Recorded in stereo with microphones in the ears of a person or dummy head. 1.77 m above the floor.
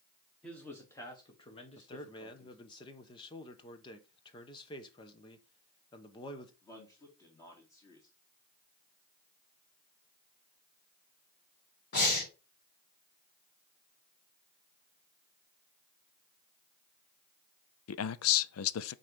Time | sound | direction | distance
0.4 | a man speaking | centre (ahead or behind) | 1.3 m
1.8 | a man speaking | 30° left (ahead or behind) | 1.1 m
6.6 | a man speaking | 15° left (ahead or behind) | 3 m
11.9 | breathing | 50° left (ahead or behind) | 4 m
17.9 | a man speaking | 85° left | 0.6 m